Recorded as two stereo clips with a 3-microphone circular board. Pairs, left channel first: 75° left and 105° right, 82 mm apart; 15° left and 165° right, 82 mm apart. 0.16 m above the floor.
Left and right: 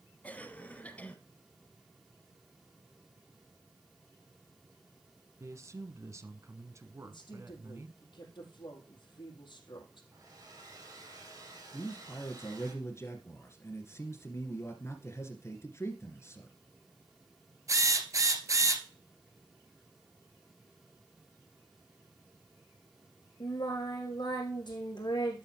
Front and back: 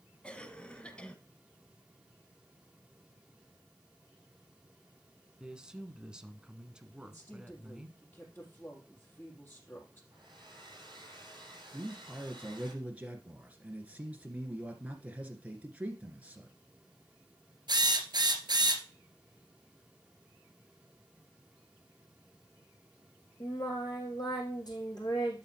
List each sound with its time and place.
0.2 s a cough: 60° left, 1.1 m
5.4 s a man speaking: 90° right, 1.3 m
7.0 s a woman speaking: 80° left, 4.5 m
10.1 s a hair dryer: 140° right, 6 m
11.7 s a man speaking: 125° left, 2 m
17.7 s a drill: 150° right, 1.9 m
23.4 s singing: 50° left, 4.5 m